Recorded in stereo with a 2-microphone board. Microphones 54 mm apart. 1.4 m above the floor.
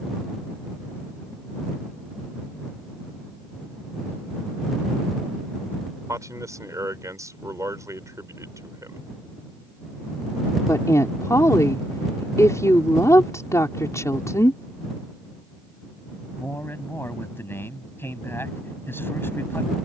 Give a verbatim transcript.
Haughtiness and arrogance were largely attributed to him. But Aunt Polly, if you loved Doctor Chilton... More and more with the name came back his first repugnance.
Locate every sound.
6.1 s a man speaking: 70° right (ahead or behind)
10.7 s a woman speaking: 65° left (ahead or behind)
16.4 s a man speaking: 40° left (ahead or behind)